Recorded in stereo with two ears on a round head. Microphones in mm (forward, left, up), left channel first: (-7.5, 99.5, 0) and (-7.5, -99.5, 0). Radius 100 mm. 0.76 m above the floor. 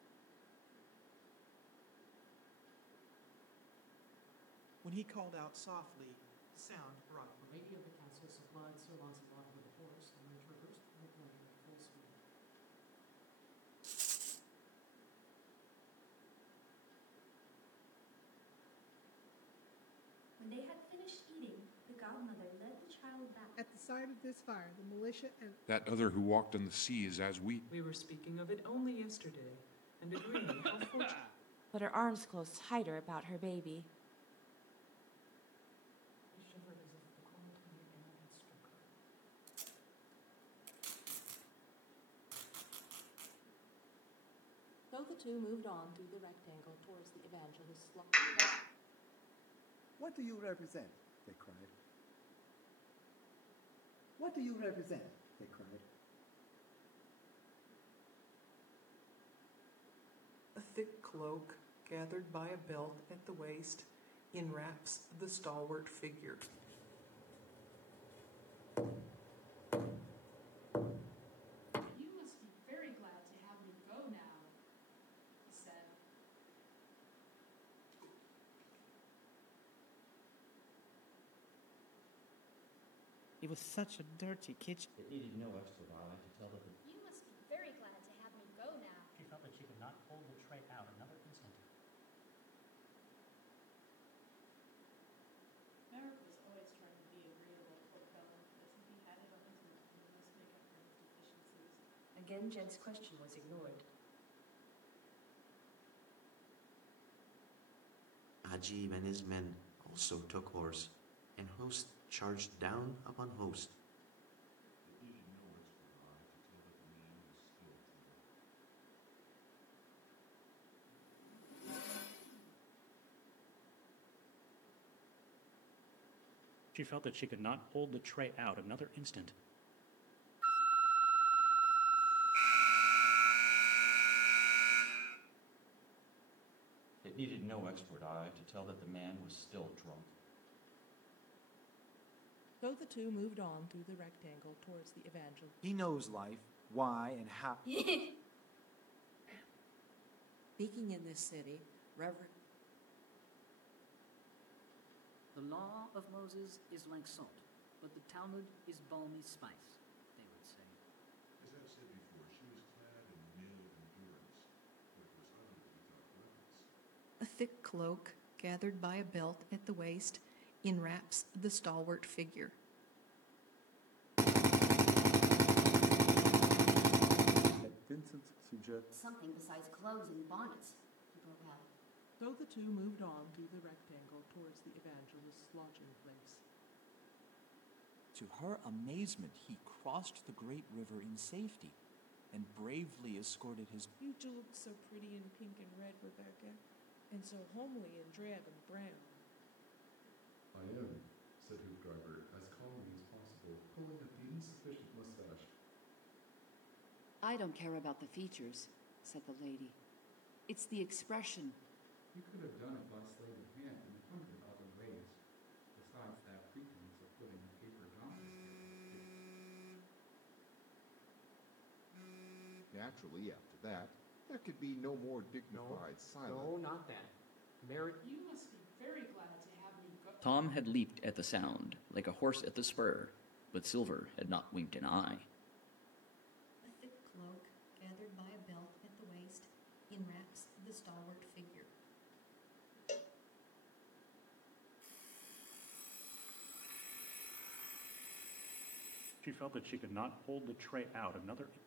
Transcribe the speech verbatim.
When he called out softly, sound brought. The lady of the castle supplied Sir Launcelot with a horse, and they traversed the plain at full speed. When they had finished eating, the godmother led the child back. At the sight of this fire, the militia and... That other who walked on the sea is as we... We were speaking of it only yesterday, and agreeing how fortunate... But her arms closed tighter about her baby. She shivered as if the cold night air had struck her. So the two moved on through the rectangle towards the evangelist's lodge. What do you represent? They cried. What do you represent? They cried. A thick cloak, gathered by a belt at the waist, enwraps the stalwart figure. You must be very glad to have me go now, he said. It was such a dirty kitchen. It needed no extra while to tell her that... You must be very glad to have me go now. She felt that she could not hold the tray out another instant. Merrick was always trying to be agreeable to poor fellow, as if he had it on his mind and must make up for his deficiencies. Again, Jed's question was ignored. Ajib and his men also took horse, and host charged down upon host. She felt that she could not hold the tray out another instant. It needed no expert eye to tell that the man was still drunk. So the two moved on through the rectangle towards the evangel. He knows life, why and how. Speaking in this city, Reverend... The law of Moses is like salt, but the Talmud is balmy spice, they would say. As I've said before, she was clad in male endurance, but it was utterly without weapons. A thick cloak, gathered by a belt at the waist, enwraps the stalwart figure. That Vincent suggests something besides clothes and bonnets, he broke out. So the two moved on through the rectangle towards the evangelist's lodging place. To her amazement, he crossed the great river in safety and bravely escorted his... You do look so pretty in pink and red, Rebecca, and so homely in drab and brown. I am, said Hoopdriver, as calmly as possible, pulling up the insufficient mustache. I don't care about the features, said the lady. It's the expression. You could have done it by sleight of hand in a hundred other ways, besides that pretense of putting a paper down. Naturally, after that, there could be no more dignified no, silence. No, not that. Merrick, you must be very glad to have me go. Tom had leaped at the sound, like a horse at the spur, but Silver had not winked an eye. A thick cloak, gathered by a belt at the waist, enwraps the stalwart figure. She felt that she could not hold the tray out another...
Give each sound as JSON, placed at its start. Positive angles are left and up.
{"t": 4.8, "sound": "a man speaking", "side_deg": -20, "distance_m": 0.8}
{"t": 7.4, "sound": "a man speaking", "side_deg": -85, "distance_m": 6.5}
{"t": 13.8, "sound": "a rattle", "side_deg": -35, "distance_m": 0.7}
{"t": 20.4, "sound": "a woman speaking", "side_deg": -60, "distance_m": 5.5}
{"t": 23.6, "sound": "a woman speaking", "side_deg": 45, "distance_m": 0.7}
{"t": 25.7, "sound": "a man speaking", "side_deg": 40, "distance_m": 0.5}
{"t": 27.7, "sound": "a woman speaking", "side_deg": 65, "distance_m": 2.0}
{"t": 30.1, "sound": "a cough", "side_deg": -60, "distance_m": 1.0}
{"t": 31.7, "sound": "a woman speaking", "side_deg": -5, "distance_m": 0.9}
{"t": 36.3, "sound": "a woman speaking", "side_deg": 5, "distance_m": 5.5}
{"t": 39.5, "sound": "tape being pulled", "side_deg": -70, "distance_m": 4.0}
{"t": 44.9, "sound": "a woman speaking", "side_deg": 20, "distance_m": 2.5}
{"t": 48.1, "sound": "a clap", "side_deg": 5, "distance_m": 2.5}
{"t": 50.0, "sound": "a man speaking", "side_deg": 10, "distance_m": 0.9}
{"t": 54.2, "sound": "a man speaking", "side_deg": 40, "distance_m": 2.0}
{"t": 60.5, "sound": "a woman speaking", "side_deg": -10, "distance_m": 2.5}
{"t": 66.4, "sound": "tapping", "side_deg": 10, "distance_m": 2.0}
{"t": 71.9, "sound": "a woman speaking", "side_deg": -35, "distance_m": 7.0}
{"t": 77.9, "sound": "a splash", "side_deg": -85, "distance_m": 6.5}
{"t": 83.4, "sound": "a man speaking", "side_deg": 30, "distance_m": 0.5}
{"t": 85.0, "sound": "a man speaking", "side_deg": -35, "distance_m": 3.5}
{"t": 86.8, "sound": "a woman speaking", "side_deg": 30, "distance_m": 3.5}
{"t": 89.2, "sound": "a man speaking", "side_deg": 10, "distance_m": 5.5}
{"t": 95.9, "sound": "a woman speaking", "side_deg": -30, "distance_m": 6.0}
{"t": 102.2, "sound": "a woman speaking", "side_deg": -40, "distance_m": 5.0}
{"t": 108.4, "sound": "a man speaking", "side_deg": -75, "distance_m": 1.8}
{"t": 114.8, "sound": "a man speaking", "side_deg": -50, "distance_m": 9.0}
{"t": 120.9, "sound": "a zipper", "side_deg": 55, "distance_m": 1.7}
{"t": 126.8, "sound": "a man speaking", "side_deg": -35, "distance_m": 0.7}
{"t": 130.4, "sound": "a flute", "side_deg": -5, "distance_m": 0.6}
{"t": 132.3, "sound": "an alarm", "side_deg": -70, "distance_m": 4.0}
{"t": 137.0, "sound": "a man speaking", "side_deg": -5, "distance_m": 3.5}
{"t": 142.6, "sound": "a woman speaking", "side_deg": 35, "distance_m": 0.8}
{"t": 145.6, "sound": "a man speaking", "side_deg": 0, "distance_m": 0.8}
{"t": 147.7, "sound": "a giggle", "side_deg": -5, "distance_m": 3.0}
{"t": 149.3, "sound": "whispering", "side_deg": -5, "distance_m": 0.8}
{"t": 150.6, "sound": "a woman speaking", "side_deg": -40, "distance_m": 1.2}
{"t": 155.3, "sound": "a man speaking", "side_deg": -65, "distance_m": 1.3}
{"t": 161.4, "sound": "a man speaking", "side_deg": -55, "distance_m": 8.0}
{"t": 167.2, "sound": "a woman speaking", "side_deg": -40, "distance_m": 0.8}
{"t": 174.2, "sound": "a drill", "side_deg": -15, "distance_m": 2.5}
{"t": 177.6, "sound": "a man speaking", "side_deg": -15, "distance_m": 1.3}
{"t": 178.9, "sound": "a woman speaking", "side_deg": -25, "distance_m": 5.0}
{"t": 182.2, "sound": "a woman speaking", "side_deg": 65, "distance_m": 0.9}
{"t": 188.2, "sound": "a man speaking", "side_deg": -25, "distance_m": 0.6}
{"t": 194.0, "sound": "a woman speaking", "side_deg": 35, "distance_m": 1.3}
{"t": 200.5, "sound": "a man speaking", "side_deg": -70, "distance_m": 4.0}
{"t": 207.2, "sound": "a woman speaking", "side_deg": 35, "distance_m": 0.8}
{"t": 212.1, "sound": "a man speaking", "side_deg": -55, "distance_m": 9.0}
{"t": 218.1, "sound": "a phone buzzing", "side_deg": -85, "distance_m": 3.0}
{"t": 222.7, "sound": "a man speaking", "side_deg": 15, "distance_m": 1.0}
{"t": 225.5, "sound": "a man speaking", "side_deg": 15, "distance_m": 3.0}
{"t": 228.0, "sound": "a woman speaking", "side_deg": -30, "distance_m": 8.0}
{"t": 230.2, "sound": "a man speaking", "side_deg": 35, "distance_m": 0.8}
{"t": 236.6, "sound": "a woman speaking", "side_deg": 35, "distance_m": 3.0}
{"t": 242.9, "sound": "a cowbell", "side_deg": 35, "distance_m": 0.8}
{"t": 244.8, "sound": "an alarm clock", "side_deg": 10, "distance_m": 3.5}
{"t": 249.2, "sound": "a man speaking", "side_deg": -10, "distance_m": 1.4}